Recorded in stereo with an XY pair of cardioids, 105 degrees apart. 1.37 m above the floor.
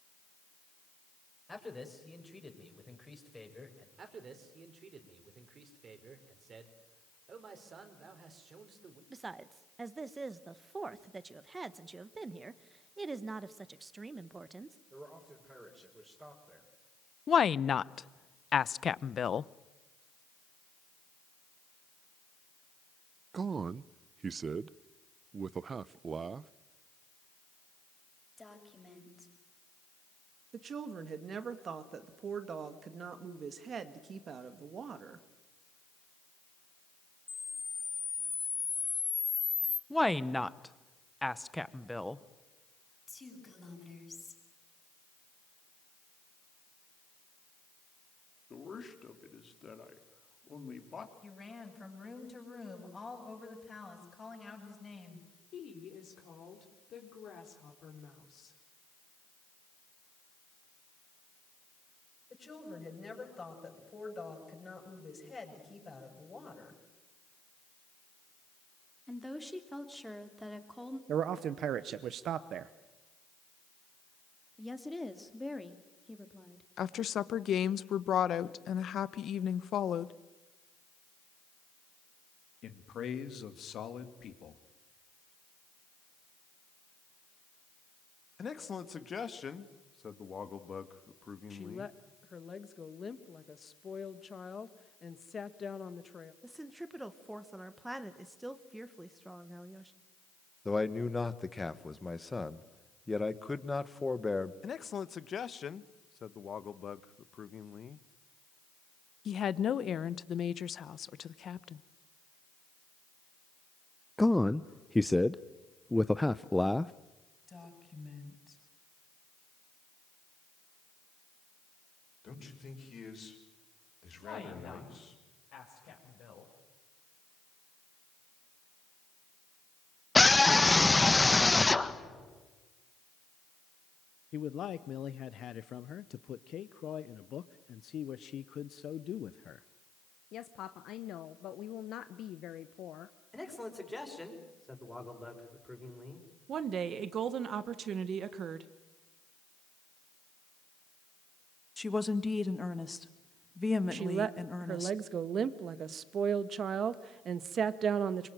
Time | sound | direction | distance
1.5 | a man speaking | 15° left | 5 m
4.0 | a man speaking | 50° right | 4 m
9.1 | a woman speaking | 30° right | 1.2 m
14.9 | a man speaking | 15° right | 4.5 m
17.3 | a woman speaking | 45° left | 0.6 m
23.3 | a man speaking | 45° right | 0.6 m
28.4 | a woman speaking | 10° left | 6 m
30.5 | a woman speaking | 55° right | 2 m
37.3 | a camera shutter | 30° left | 1.0 m
39.9 | a woman speaking | straight ahead | 1.1 m
43.1 | a woman speaking | 20° left | 8 m
48.5 | a man speaking | 35° left | 3 m
51.2 | a woman speaking | 25° left | 7.5 m
55.5 | a woman speaking | 60° left | 4.5 m
62.3 | a woman speaking | 30° left | 7 m
69.1 | a woman speaking | 5° right | 3 m
71.1 | a man speaking | 70° right | 0.8 m
74.6 | a woman speaking | 5° left | 2 m
76.8 | a woman speaking | 55° left | 1.0 m
82.6 | a man speaking | 60° left | 2 m
88.4 | a man speaking | 35° left | 1.6 m
91.5 | a woman speaking | 30° left | 1.8 m
96.4 | a woman speaking | 15° right | 1.6 m
100.7 | a man speaking | 15° left | 1.3 m
104.6 | a man speaking | 45° left | 1.1 m
109.2 | a woman speaking | 50° left | 1.0 m
114.2 | a man speaking | 5° left | 0.5 m
117.5 | a woman speaking | 20° left | 8 m
122.2 | a man speaking | 45° left | 6 m
124.2 | a woman speaking | 65° left | 5 m
130.2 | a scream | 10° left | 1.5 m
134.3 | a man speaking | 60° left | 0.7 m
140.3 | a woman speaking | 70° left | 0.8 m
143.3 | a man speaking | straight ahead | 5.5 m
146.5 | a woman speaking | 60° right | 1.5 m
151.8 | a woman speaking | 15° left | 1.8 m
153.9 | a woman speaking | 60° right | 1.3 m